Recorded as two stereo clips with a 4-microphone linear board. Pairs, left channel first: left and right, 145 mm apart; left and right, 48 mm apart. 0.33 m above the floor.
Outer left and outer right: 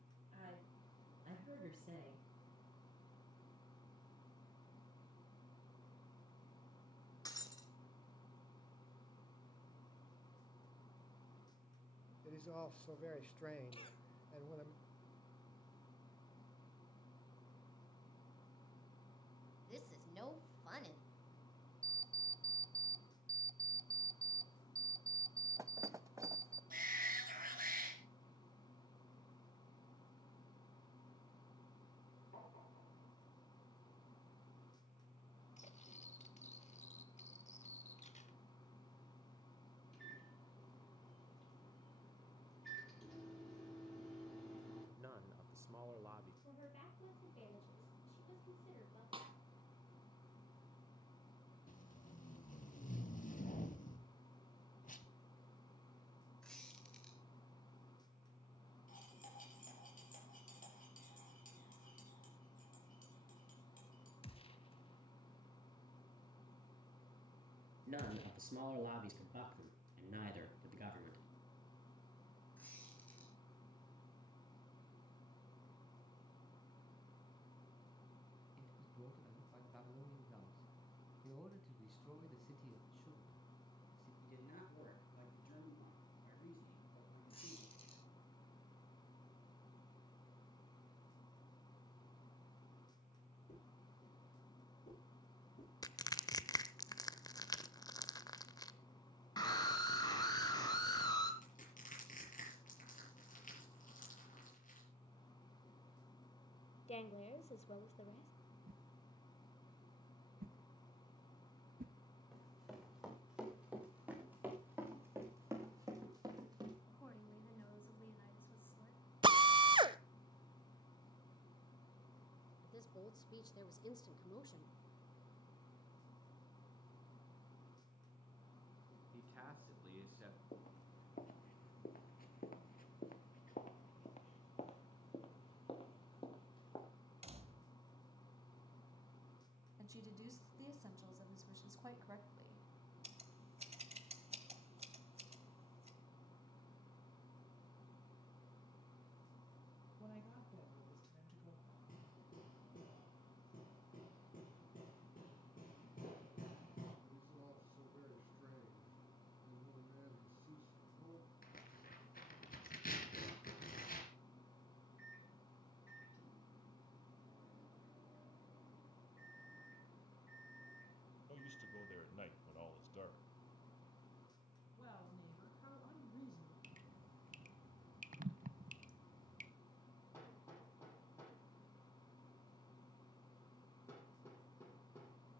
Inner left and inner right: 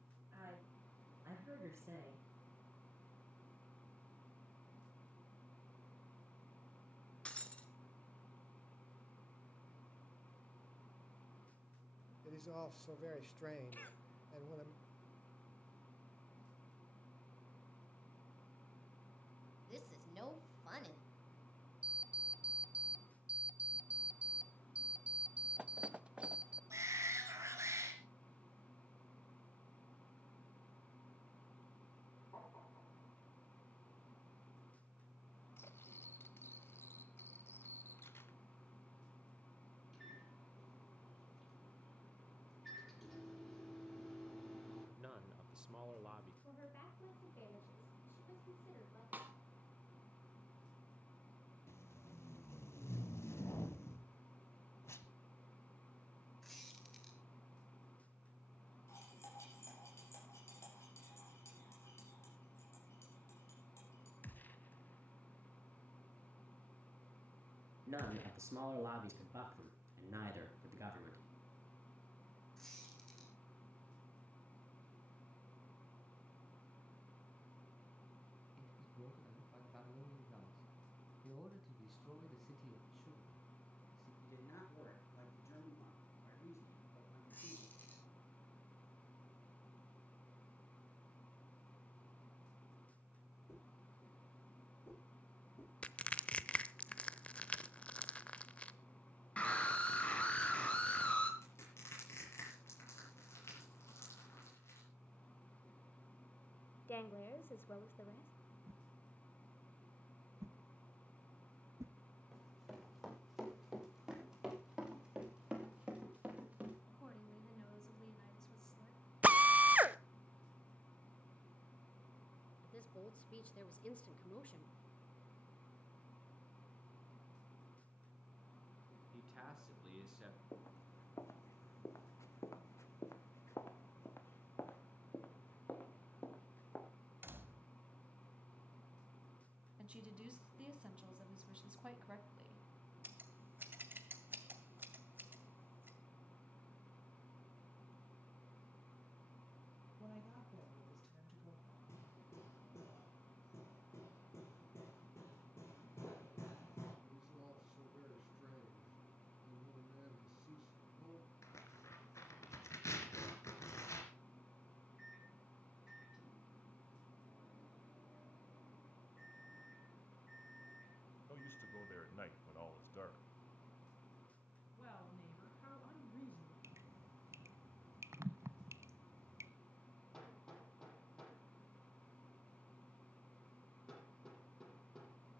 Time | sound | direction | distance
0.3 | a woman speaking | 50° right (ahead or behind) | 7 m
7.2 | breaking glass | 25° left (ahead or behind) | 1.8 m
12.2 | a man speaking | 10° left (ahead or behind) | 1.3 m
13.7 | a cough | 40° left (ahead or behind) | 1.2 m
19.7 | a woman speaking | centre (ahead or behind) | 2.5 m
21.8 | an alarm clock | 20° right (ahead or behind) | 0.7 m
26.7 | a shout | 80° right | 4 m
32.3 | tapping | 80° left | 8 m
35.6 | cutlery clinking | 55° left (ahead or behind) | 1.0 m
39.9 | a microwave | 5° left (ahead or behind) | 9.5 m
45.0 | a man speaking | 20° right (ahead or behind) | 0.9 m
46.4 | a woman speaking | 45° left (ahead or behind) | 8 m
49.1 | a snare drum | 35° right (ahead or behind) | 2.5 m
51.7 | tape being pulled | 65° left (ahead or behind) | 1.2 m
56.4 | a squeak | 5° left (ahead or behind) | 3.5 m
58.9 | cutlery clinking | 70° left (ahead or behind) | 7.5 m
64.2 | a gunshot | 40° left (ahead or behind) | 1.3 m
67.9 | a man speaking | 75° right (ahead or behind) | 5 m
72.6 | a squeak | 10° left (ahead or behind) | 5 m
78.6 | a man speaking | centre (ahead or behind) | 2 m
84.2 | a man speaking | 80° left | 5.5 m
87.3 | a squeak | 40° left (ahead or behind) | 6.5 m
93.5 | a whoosh | 60° left (ahead or behind) | 8 m
95.8 | crushing | 25° left (ahead or behind) | 0.8 m
99.4 | a scream | 25° left (ahead or behind) | 4.5 m
101.4 | crushing | 65° left (ahead or behind) | 8.5 m
106.9 | a woman speaking | 50° left (ahead or behind) | 1.3 m
108.7 | a whoosh | 85° right | 1.1 m
112.3 | running footsteps | centre (ahead or behind) | 9 m
116.9 | a woman speaking | 15° left (ahead or behind) | 2.5 m
119.2 | a drill | 35° right (ahead or behind) | 0.6 m
122.6 | a woman speaking | 30° left (ahead or behind) | 1.0 m
129.1 | a man speaking | 10° right (ahead or behind) | 3.5 m
130.5 | footsteps | 55° left (ahead or behind) | 1.6 m
137.2 | a door slam | 45° right (ahead or behind) | 1.4 m
139.8 | a woman speaking | 20° right (ahead or behind) | 2.5 m
143.0 | scissors | 45° right (ahead or behind) | 1.8 m
150.0 | a woman speaking | 5° left (ahead or behind) | 9 m
151.9 | hammering | 75° left (ahead or behind) | 7 m
157.0 | a man speaking | 15° right (ahead or behind) | 4 m
161.4 | tearing paper | 80° left | 3 m
165.0 | a microwave | 10° right (ahead or behind) | 4.5 m
171.3 | a man speaking | 50° left (ahead or behind) | 1.2 m
174.7 | a woman speaking | 30° left (ahead or behind) | 5 m
176.6 | dripping | 70° right (ahead or behind) | 0.6 m
180.1 | hammering | 15° left (ahead or behind) | 9.5 m